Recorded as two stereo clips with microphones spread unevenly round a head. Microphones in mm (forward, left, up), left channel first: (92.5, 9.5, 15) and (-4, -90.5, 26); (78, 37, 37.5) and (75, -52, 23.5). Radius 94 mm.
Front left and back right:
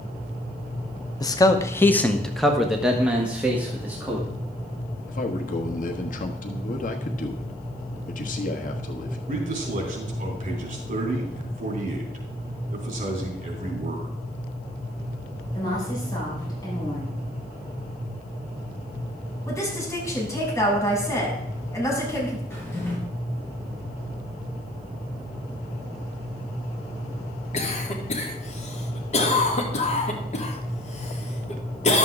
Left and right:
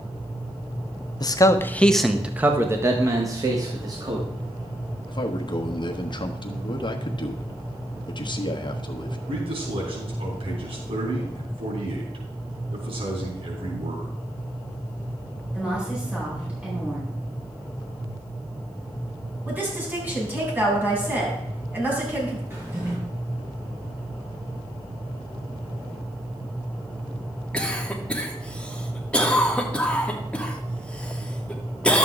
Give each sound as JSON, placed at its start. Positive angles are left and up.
{"t": 1.2, "sound": "a man speaking", "azimuth_deg": 80, "distance_m": 0.9}
{"t": 5.1, "sound": "a man speaking", "azimuth_deg": 55, "distance_m": 1.3}
{"t": 9.3, "sound": "a man speaking", "azimuth_deg": -100, "distance_m": 3.5}
{"t": 15.5, "sound": "a woman speaking", "azimuth_deg": -15, "distance_m": 5.0}
{"t": 19.4, "sound": "a woman speaking", "azimuth_deg": -25, "distance_m": 6.5}
{"t": 22.5, "sound": "a drawer", "azimuth_deg": -25, "distance_m": 6.0}
{"t": 27.5, "sound": "a cough", "azimuth_deg": 10, "distance_m": 2.0}